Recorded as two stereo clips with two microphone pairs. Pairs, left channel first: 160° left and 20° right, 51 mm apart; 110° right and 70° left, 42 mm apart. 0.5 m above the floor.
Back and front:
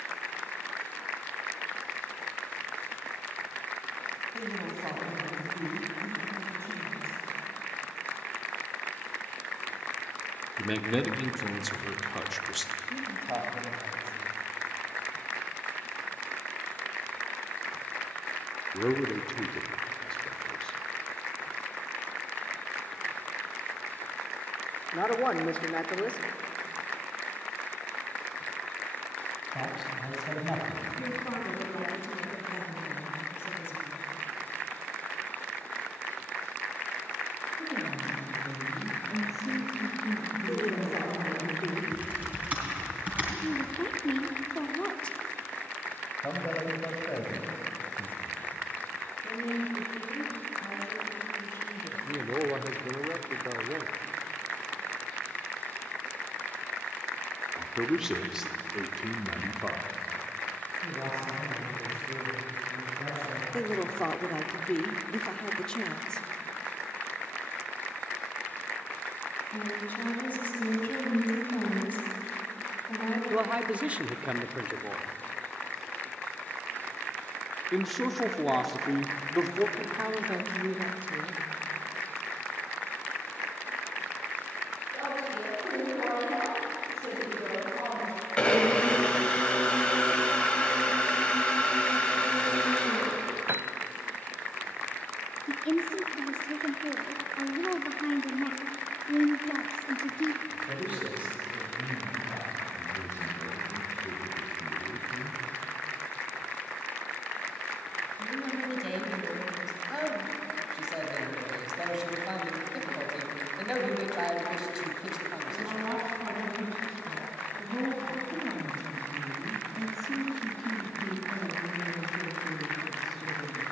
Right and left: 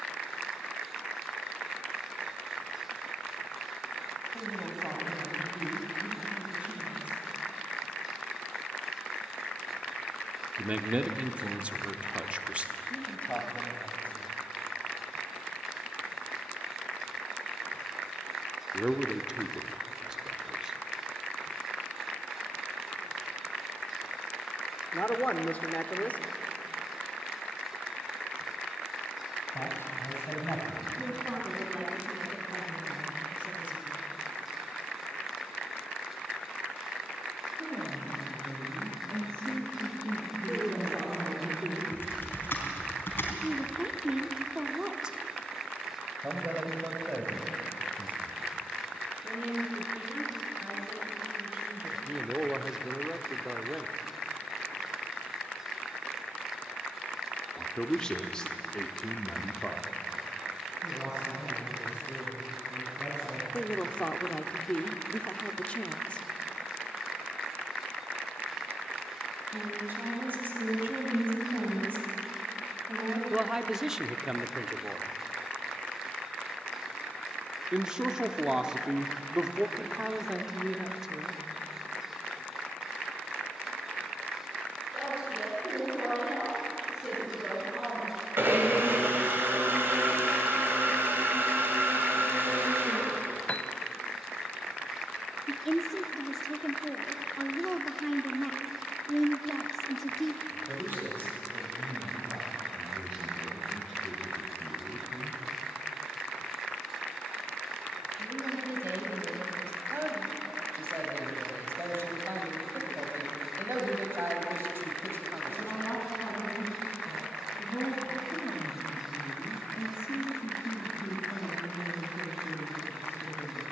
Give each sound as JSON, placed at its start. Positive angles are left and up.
{"t": 4.3, "sound": "a woman speaking", "azimuth_deg": -10, "distance_m": 3.0}
{"t": 10.6, "sound": "a man speaking", "azimuth_deg": 65, "distance_m": 1.0}
{"t": 12.9, "sound": "a man speaking", "azimuth_deg": -55, "distance_m": 2.5}
{"t": 18.7, "sound": "a man speaking", "azimuth_deg": 115, "distance_m": 0.7}
{"t": 24.9, "sound": "a man speaking", "azimuth_deg": -145, "distance_m": 1.1}
{"t": 29.5, "sound": "a man speaking", "azimuth_deg": -100, "distance_m": 4.5}
{"t": 31.0, "sound": "a woman speaking", "azimuth_deg": 125, "distance_m": 4.5}
{"t": 37.5, "sound": "a woman speaking", "azimuth_deg": 65, "distance_m": 6.5}
{"t": 40.5, "sound": "a woman speaking", "azimuth_deg": 130, "distance_m": 7.5}
{"t": 41.9, "sound": "typing on a keyboard", "azimuth_deg": -75, "distance_m": 3.5}
{"t": 43.4, "sound": "a woman speaking", "azimuth_deg": 115, "distance_m": 1.1}
{"t": 46.2, "sound": "a man speaking", "azimuth_deg": 115, "distance_m": 3.5}
{"t": 49.2, "sound": "a woman speaking", "azimuth_deg": 120, "distance_m": 6.0}
{"t": 51.9, "sound": "a man speaking", "azimuth_deg": 5, "distance_m": 1.0}
{"t": 57.6, "sound": "a man speaking", "azimuth_deg": -70, "distance_m": 0.9}
{"t": 60.8, "sound": "a man speaking", "azimuth_deg": -5, "distance_m": 6.5}
{"t": 63.5, "sound": "a woman speaking", "azimuth_deg": -145, "distance_m": 1.0}
{"t": 69.5, "sound": "a woman speaking", "azimuth_deg": 105, "distance_m": 4.0}
{"t": 73.3, "sound": "a man speaking", "azimuth_deg": 10, "distance_m": 0.8}
{"t": 77.7, "sound": "a man speaking", "azimuth_deg": 75, "distance_m": 1.1}
{"t": 79.8, "sound": "a woman speaking", "azimuth_deg": 5, "distance_m": 1.2}
{"t": 84.9, "sound": "a woman speaking", "azimuth_deg": -5, "distance_m": 8.0}
{"t": 88.4, "sound": "a blender", "azimuth_deg": 90, "distance_m": 2.5}
{"t": 93.5, "sound": "a piano", "azimuth_deg": -50, "distance_m": 0.6}
{"t": 95.5, "sound": "a woman speaking", "azimuth_deg": 170, "distance_m": 0.9}
{"t": 100.5, "sound": "a man speaking", "azimuth_deg": 40, "distance_m": 9.0}
{"t": 102.7, "sound": "a man speaking", "azimuth_deg": 130, "distance_m": 3.0}
{"t": 108.2, "sound": "a woman speaking", "azimuth_deg": 65, "distance_m": 3.5}
{"t": 109.9, "sound": "a man speaking", "azimuth_deg": 55, "distance_m": 3.5}
{"t": 115.5, "sound": "a woman speaking", "azimuth_deg": -60, "distance_m": 5.5}
{"t": 118.3, "sound": "a woman speaking", "azimuth_deg": -100, "distance_m": 3.5}